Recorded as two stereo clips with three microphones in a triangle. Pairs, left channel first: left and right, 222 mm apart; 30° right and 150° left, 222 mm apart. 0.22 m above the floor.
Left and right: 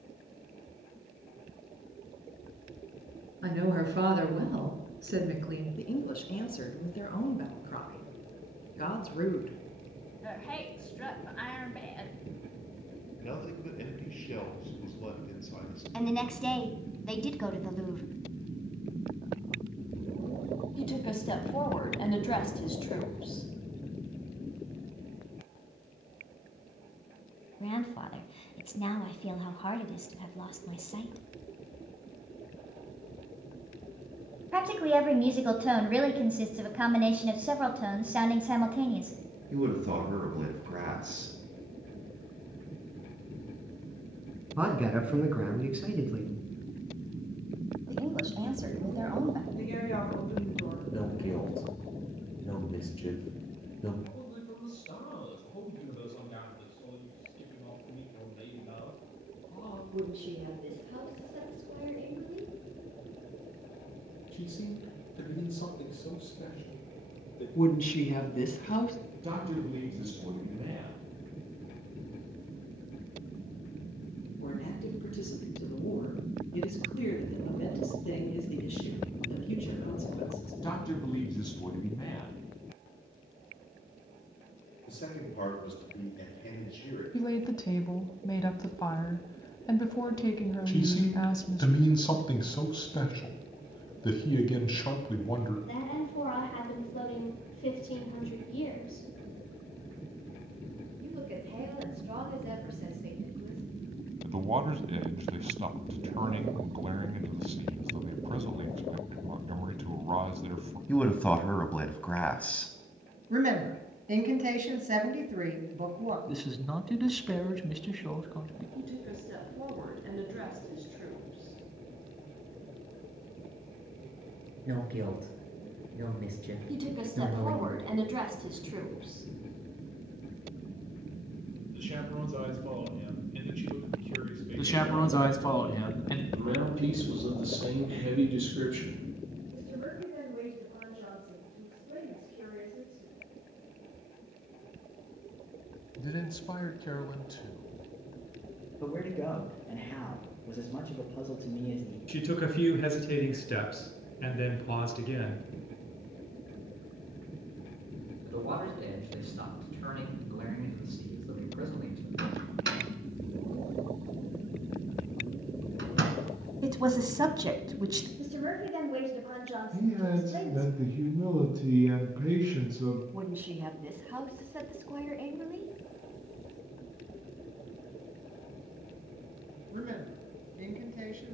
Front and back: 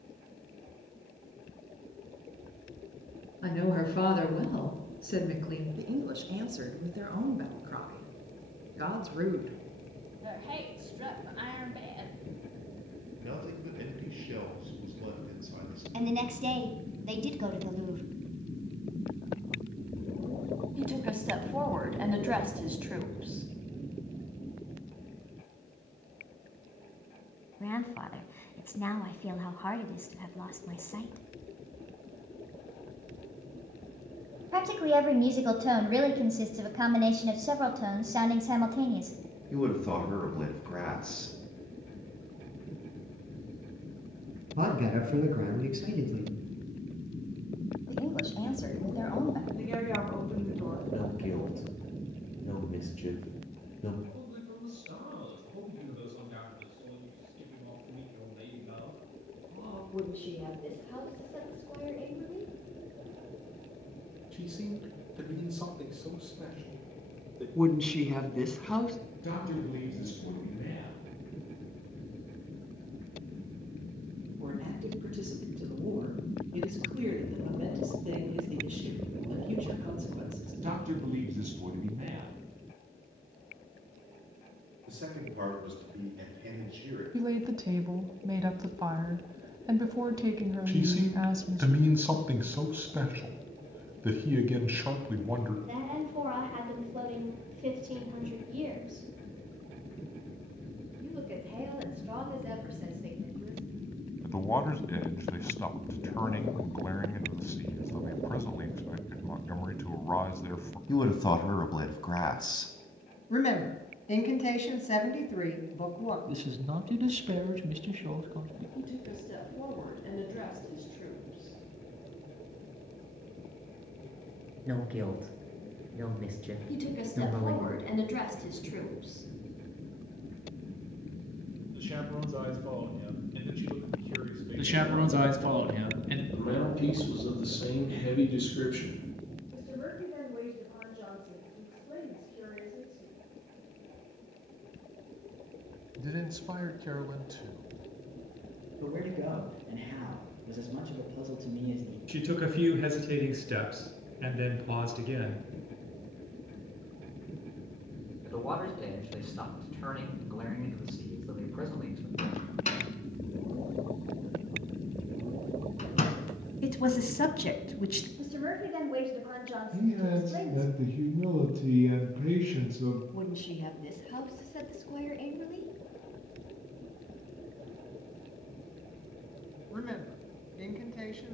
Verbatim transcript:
"I know her father well," said McLean. The English answered with their own battle cry. "God's rude." "Their hate struck the iron bed." Nothing but empty shells was left inside the school. And the next day, they did go to the Louvre. He took a step forward and addressed his troops. "Grandfather, it's now I feel how hard it is to have lost my sight." Practically every musical tone really consists of a combination of several tones sounding simultaneously. You would have thought her a blade of grass. Bud got up from the ground excitedly. The English answered with their own battle. The Gaillard opened the door. No guilt, no mischief, no... Probably from the stars. The whole universe on campus saw you skipping off to meet your lady love. Ah, wouldn't she have this house? Said Squire angrily. She seemed to be in something so special. That wouldn't she have this house? Doctor believes this boy to be mad. For an active participant in the war, it is clear that the momentous thing is the issue and the future consequences. Doctor believes this boy to be mad. The second part was to be an panegyric. He laid the table, made up the fire, and before taking her leave, she seemed asked to mean something so special that he again sharply wondered. That amphora had been floating fifteen hundred years. "You look as hale and strong as ever," said Saint Nicholas. At the water's edge they stopped, turning and glaring into the sea as though they presently expected Montgomery to arise therefrom. You would have thought her a blade of grass. Remember, Incantation seventy-three, Book one. This is not to disparage Mister Shaw's contribution. He took a step forward and addressed his troops. No guilt, no mischief. He took a step no forward and addressed his troops. The chaperone's eyes followed him, and then she looked at the curious face. The chaperone's eyes followed him, and the mouthpiece was of the same heavy description. Mister Murphy then waited upon Johnson to explain this curious incident. It inspired Carolyn too. But where to go and how was as much of a puzzle to me as the... She took a few hesitating steps and then paused again. At the water's edge they stopped, turning and glaring into the sea as though they presently expected. It was a subject which... Mister Murphy then waited upon Johnson. He has met the humility and patience of... Wouldn't she have this house? Said the squire angrily. Remember, incantation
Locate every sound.
3.4 s a woman speaking: 65° right, 2.5 m
5.8 s a woman speaking: 130° left, 2 m
10.2 s a woman speaking: 170° left, 1.3 m
13.2 s a man speaking: 140° left, 3.5 m
15.9 s a woman speaking: 175° left, 1.3 m
20.8 s a woman speaking: 80° left, 1.6 m
27.6 s a woman speaking: 45° left, 1.2 m
34.5 s a woman speaking: 160° right, 1.0 m
39.5 s a man speaking: 115° right, 4.5 m
44.6 s a man speaking: 170° right, 2.5 m
47.9 s a woman speaking: 60° right, 1.3 m
49.5 s a woman speaking: 55° left, 6 m
50.9 s a man speaking: 25° left, 3.5 m
54.1 s a man speaking: 140° left, 6 m
59.9 s a woman speaking: 110° right, 6.5 m
64.3 s a man speaking: 65° left, 6.5 m
67.5 s a woman speaking: 55° left, 1.4 m
69.2 s a man speaking: 30° right, 5 m
74.4 s a man speaking: 95° left, 6 m
80.6 s a man speaking: 145° left, 1.8 m
84.9 s a man speaking: 120° left, 8 m
87.1 s a woman speaking: 120° left, 1.0 m
90.7 s a man speaking: 90° left, 1.6 m
95.7 s a woman speaking: 95° left, 5 m
101.0 s a woman speaking: 130° right, 4.5 m
104.2 s a man speaking: 95° right, 1.0 m
110.9 s a man speaking: 15° left, 1.3 m
113.3 s a woman speaking: 65° right, 2.0 m
116.3 s a man speaking: straight behind, 1.2 m
118.8 s a woman speaking: 80° right, 3 m
124.7 s a man speaking: 125° right, 3.5 m
126.7 s a woman speaking: 30° right, 2.5 m
131.7 s a man speaking: 140° right, 5 m
134.6 s a man speaking: 155° left, 1.3 m
136.3 s a man speaking: 65° right, 5.5 m
139.5 s a woman speaking: 100° right, 5.5 m
146.0 s a man speaking: 120° left, 1.0 m
148.8 s a man speaking: 170° left, 4 m
152.1 s a man speaking: 120° left, 2.5 m
158.2 s a man speaking: 115° right, 7.5 m
162.2 s a microwave: 80° right, 1.6 m
166.6 s a woman speaking: 25° right, 1.3 m
168.2 s a woman speaking: 145° right, 3.5 m
169.7 s a man speaking: 160° right, 2.5 m
173.1 s a woman speaking: 15° right, 1.7 m
179.7 s a woman speaking: 115° right, 1.9 m